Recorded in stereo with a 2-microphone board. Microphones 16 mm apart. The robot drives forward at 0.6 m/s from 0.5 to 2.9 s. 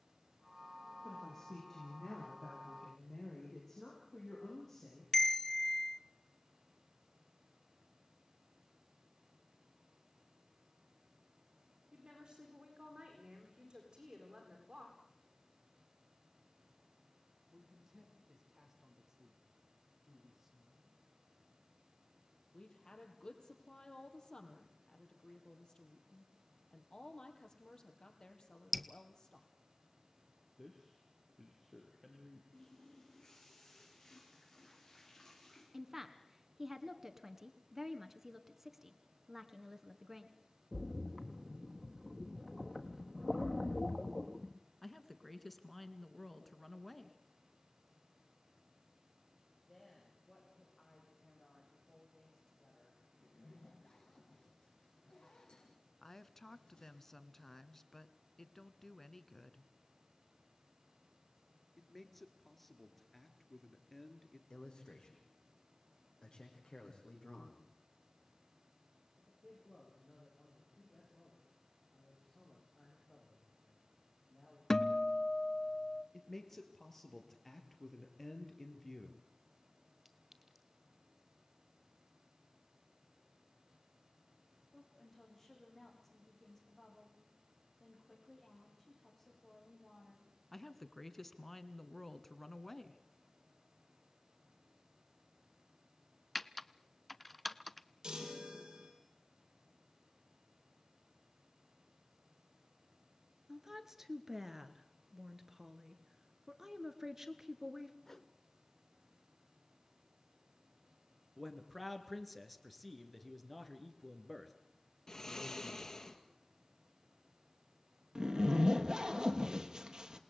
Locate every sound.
1.0 s a woman speaking: 30° left (ahead or behind), 6 m; by 5.0 s 25° left (ahead or behind), 6.5 m
5.1 s a bell: 30° left (ahead or behind), 0.9 m
11.9 s a woman speaking: 60° right (ahead or behind), 9 m
17.5 s a man speaking: 20° right (ahead or behind), 5.5 m
22.5 s a woman speaking: 65° left (ahead or behind), 3.5 m
28.7 s dripping: 10° right (ahead or behind), 0.8 m
30.6 s a man speaking: 10° right (ahead or behind), 3 m
32.5 s a running tap: 45° left (ahead or behind), 9 m
35.7 s a woman speaking: 20° right (ahead or behind), 1.4 m
40.7 s a splash: 5° left (ahead or behind), 1.5 m
44.8 s a woman speaking: 5° left (ahead or behind), 1.8 m
49.7 s a woman speaking: 35° left (ahead or behind), 7 m
53.2 s a zipper: 90° left, 6 m
56.0 s a woman speaking: 25° left (ahead or behind), 1.2 m
61.8 s a man speaking: 10° left (ahead or behind), 2 m
64.5 s a man speaking: 80° left, 6.5 m
69.2 s a man speaking: 35° left (ahead or behind), 8 m
74.7 s a guitar: 35° left (ahead or behind), 0.6 m
76.1 s a man speaking: 25° left (ahead or behind), 2.5 m
80.0 s a clink: 15° right (ahead or behind), 1.8 m
84.7 s a woman speaking: 25° left (ahead or behind), 8 m
90.5 s a woman speaking: 15° left (ahead or behind), 1.3 m
96.3 s typing on a keyboard: 10° left (ahead or behind), 0.6 m
98.0 s a chime: 50° right (ahead or behind), 4.5 m
103.5 s a woman speaking: 20° right (ahead or behind), 1.7 m
108.0 s a whoosh: 30° left (ahead or behind), 1.0 m
111.4 s a man speaking: 5° left (ahead or behind), 2.5 m
115.1 s snoring: 40° left (ahead or behind), 2.5 m
118.2 s a zipper: 60° right (ahead or behind), 1.4 m